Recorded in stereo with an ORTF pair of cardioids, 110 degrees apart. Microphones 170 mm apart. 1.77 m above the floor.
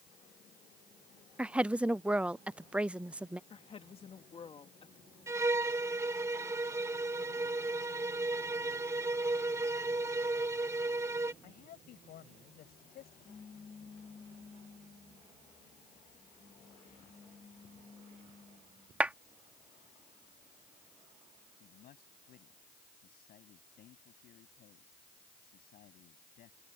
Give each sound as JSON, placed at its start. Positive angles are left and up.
{"t": 1.4, "sound": "a woman speaking", "azimuth_deg": -5}
{"t": 3.5, "sound": "a woman speaking", "azimuth_deg": 35}
{"t": 5.3, "sound": "a violin", "azimuth_deg": -15}
{"t": 11.4, "sound": "a man speaking", "azimuth_deg": 65}
{"t": 13.2, "sound": "a pop", "azimuth_deg": 25}
{"t": 19.0, "sound": "a clap", "azimuth_deg": -10}
{"t": 21.6, "sound": "a man speaking", "azimuth_deg": 65}